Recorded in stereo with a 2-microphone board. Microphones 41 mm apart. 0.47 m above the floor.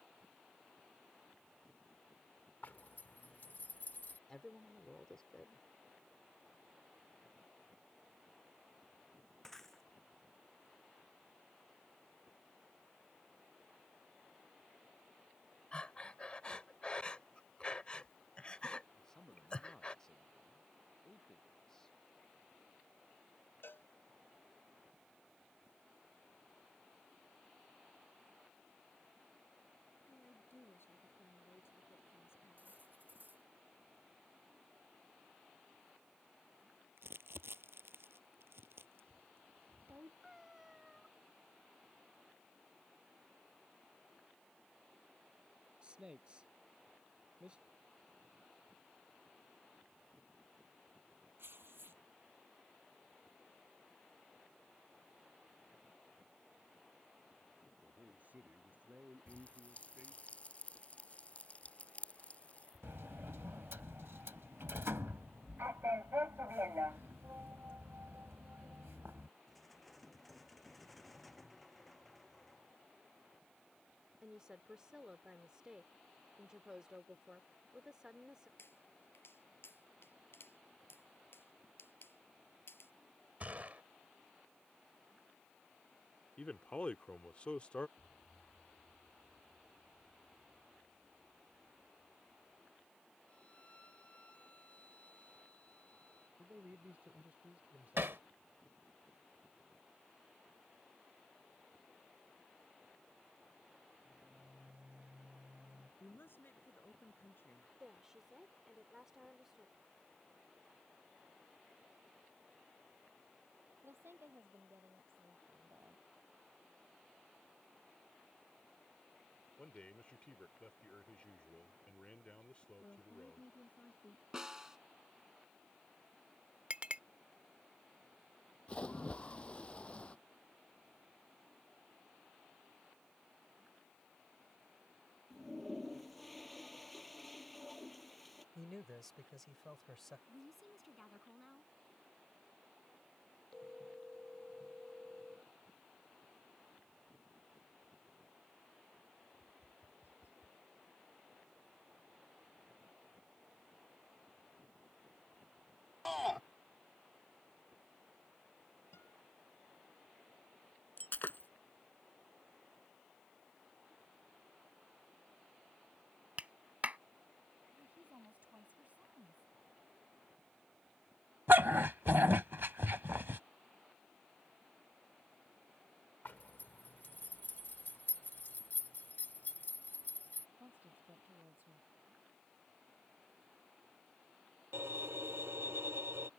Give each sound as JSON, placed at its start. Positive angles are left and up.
{"t": 2.6, "sound": "a zipper", "side_deg": 50}
{"t": 4.3, "sound": "a woman speaking", "side_deg": 20}
{"t": 9.4, "sound": "breaking glass", "side_deg": 10}
{"t": 15.7, "sound": "breathing", "side_deg": 25}
{"t": 18.9, "sound": "a man speaking", "side_deg": 15}
{"t": 23.6, "sound": "a cowbell", "side_deg": 65}
{"t": 30.1, "sound": "a woman speaking", "side_deg": 70}
{"t": 32.6, "sound": "cutlery clinking", "side_deg": -50}
{"t": 37.0, "sound": "crumpling", "side_deg": -70}
{"t": 40.2, "sound": "a cat meowing", "side_deg": -5}
{"t": 45.8, "sound": "a man speaking", "side_deg": -25}
{"t": 51.4, "sound": "tearing paper", "side_deg": -65}
{"t": 57.8, "sound": "a man speaking", "side_deg": -40}
{"t": 59.3, "sound": "a pop", "side_deg": 30}
{"t": 62.8, "sound": "a sliding door", "side_deg": -85}
{"t": 69.5, "sound": "dishes clattering", "side_deg": 0}
{"t": 74.2, "sound": "a woman speaking", "side_deg": -20}
{"t": 78.6, "sound": "a pop", "side_deg": 70}
{"t": 83.4, "sound": "a gunshot", "side_deg": -40}
{"t": 86.4, "sound": "a man speaking", "side_deg": 30}
{"t": 88.0, "sound": "an explosion", "side_deg": -20}
{"t": 93.3, "sound": "a violin", "side_deg": 35}
{"t": 96.4, "sound": "a man speaking", "side_deg": -45}
{"t": 98.0, "sound": "hammering", "side_deg": -70}
{"t": 104.0, "sound": "a microwave", "side_deg": -30}
{"t": 106.0, "sound": "a woman speaking", "side_deg": 60}
{"t": 107.8, "sound": "a woman speaking", "side_deg": -15}
{"t": 113.8, "sound": "a woman speaking", "side_deg": -70}
{"t": 119.6, "sound": "a man speaking", "side_deg": 30}
{"t": 122.8, "sound": "a woman speaking", "side_deg": 45}
{"t": 124.3, "sound": "a snare drum", "side_deg": -15}
{"t": 126.7, "sound": "a clink", "side_deg": -30}
{"t": 128.7, "sound": "a splash", "side_deg": 30}
{"t": 135.3, "sound": "a toilet flushing", "side_deg": 0}
{"t": 138.6, "sound": "a man speaking", "side_deg": 10}
{"t": 140.3, "sound": "a woman speaking", "side_deg": 0}
{"t": 143.5, "sound": "a phone ringing", "side_deg": 20}
{"t": 149.3, "sound": "tapping", "side_deg": 80}
{"t": 156.1, "sound": "a shout", "side_deg": -5}
{"t": 158.9, "sound": "a guitar", "side_deg": 80}
{"t": 161.0, "sound": "breaking glass", "side_deg": 55}
{"t": 166.4, "sound": "a clap", "side_deg": -35}
{"t": 167.7, "sound": "a woman speaking", "side_deg": -40}
{"t": 171.5, "sound": "a dog barking", "side_deg": -65}
{"t": 176.2, "sound": "a zipper", "side_deg": 55}
{"t": 180.6, "sound": "a woman speaking", "side_deg": -45}
{"t": 184.7, "sound": "a violin", "side_deg": -75}